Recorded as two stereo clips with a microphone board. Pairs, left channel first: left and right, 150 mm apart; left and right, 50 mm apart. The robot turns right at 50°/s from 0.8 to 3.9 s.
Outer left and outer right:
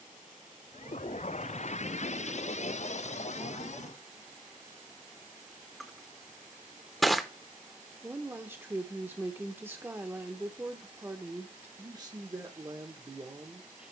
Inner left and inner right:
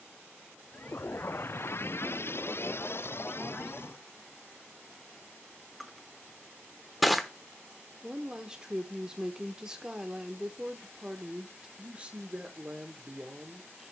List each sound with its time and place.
5.8 s crushing: centre (ahead or behind), 0.7 m
8.0 s a woman speaking: 15° right (ahead or behind), 0.8 m
11.8 s a man speaking: 25° right (ahead or behind), 1.1 m